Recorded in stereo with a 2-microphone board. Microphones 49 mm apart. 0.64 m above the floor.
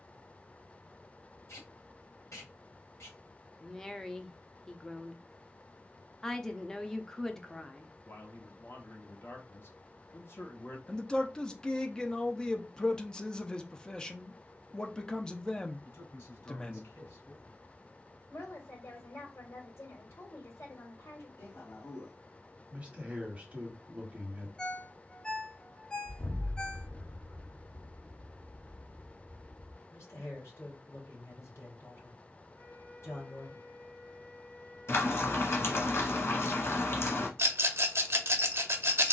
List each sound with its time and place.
1.5 s tape being pulled: 80° left, 2 m
3.6 s a woman speaking: 10° left (ahead or behind), 0.6 m
8.1 s a man speaking: 50° left (ahead or behind), 1.2 m
10.9 s a man speaking: 15° left (ahead or behind), 0.5 m
15.8 s a man speaking: 65° left (ahead or behind), 2.5 m
18.3 s a woman speaking: 75° left (ahead or behind), 1.9 m
21.4 s a man speaking: 55° left (ahead or behind), 1.7 m
22.7 s a man speaking: 25° right (ahead or behind), 1.6 m
24.6 s a ringtone: 20° left (ahead or behind), 0.6 m
26.1 s an explosion: 65° left (ahead or behind), 2 m
29.9 s a man speaking: 65° left (ahead or behind), 2 m
32.6 s a flute: 60° left (ahead or behind), 1.9 m
34.9 s frying: 65° left (ahead or behind), 1.0 m
37.4 s a rattle: 60° right (ahead or behind), 0.6 m